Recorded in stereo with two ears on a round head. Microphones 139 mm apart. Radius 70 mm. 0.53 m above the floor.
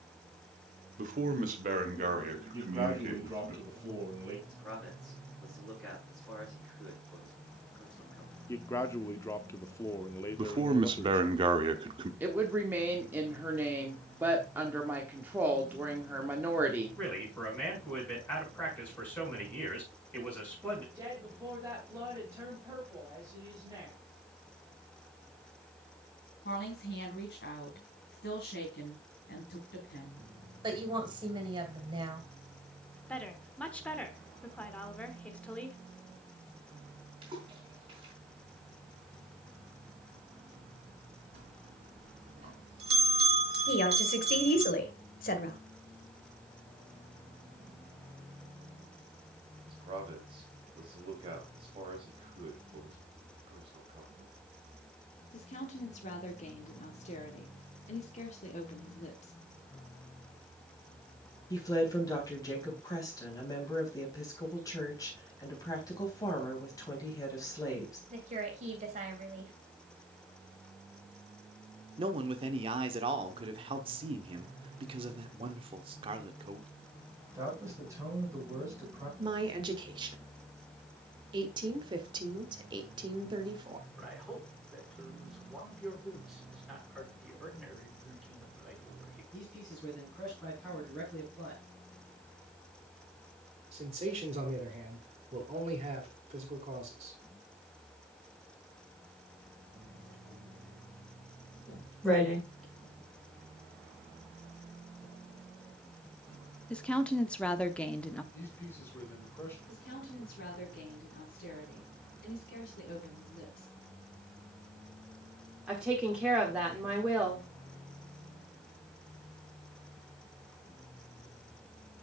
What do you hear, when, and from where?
1.0 s a man speaking: 55° right (ahead or behind), 1.2 m; by 3.5 s 45° right (ahead or behind), 3 m
2.5 s a man speaking: 20° right (ahead or behind), 4 m
4.5 s a man speaking: 10° left (ahead or behind), 5.5 m
8.5 s a man speaking: 15° left (ahead or behind), 0.7 m
10.4 s a man speaking: 30° right (ahead or behind), 0.8 m
12.2 s a woman speaking: 15° right (ahead or behind), 1.2 m
17.0 s a man speaking: 10° left (ahead or behind), 5.5 m
20.9 s a woman speaking: 15° right (ahead or behind), 3 m
26.4 s a woman speaking: 70° left (ahead or behind), 3 m
30.6 s a woman speaking: 30° right (ahead or behind), 2 m
33.1 s a woman speaking: 10° left (ahead or behind), 1.3 m
37.2 s a splash: 30° right (ahead or behind), 4.5 m
41.3 s a bell: 45° right (ahead or behind), 3 m
43.7 s a woman speaking: 60° left (ahead or behind), 1.7 m
49.7 s a man speaking: 35° right (ahead or behind), 2 m
55.3 s a woman speaking: 45° left (ahead or behind), 1.3 m
61.5 s a woman speaking: 25° left (ahead or behind), 4 m
68.1 s a woman speaking: 45° right (ahead or behind), 3 m
72.0 s a man speaking: 35° right (ahead or behind), 1.1 m
77.3 s a man speaking: 20° right (ahead or behind), 5 m
79.2 s a woman speaking: 30° right (ahead or behind), 1.4 m
84.0 s a man speaking: centre (ahead or behind), 5 m
89.3 s a man speaking: 5° left (ahead or behind), 4.5 m
93.7 s a man speaking: 35° right (ahead or behind), 1.9 m
99.8 s writing: 5° left (ahead or behind), 5.5 m
106.7 s a woman speaking: 5° left (ahead or behind), 0.7 m
108.3 s a man speaking: 15° left (ahead or behind), 2.5 m
109.7 s a woman speaking: 65° left (ahead or behind), 3.5 m
115.7 s a woman speaking: 5° right (ahead or behind), 1.4 m